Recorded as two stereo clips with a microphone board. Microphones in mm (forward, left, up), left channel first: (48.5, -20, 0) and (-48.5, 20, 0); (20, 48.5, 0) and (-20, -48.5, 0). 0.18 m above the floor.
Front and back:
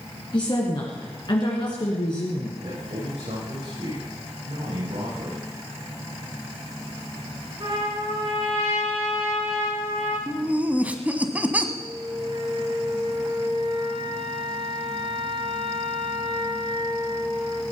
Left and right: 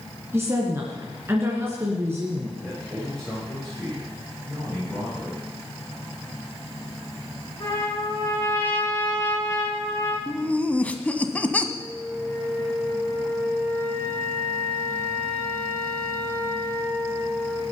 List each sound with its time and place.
0.3 s a woman speaking: 55° right, 2.5 m
2.6 s a man speaking: 150° left, 9 m
7.6 s a trumpet: 115° left, 7.5 m
10.3 s laughter: 115° left, 1.1 m
11.8 s a flute: 135° left, 2.5 m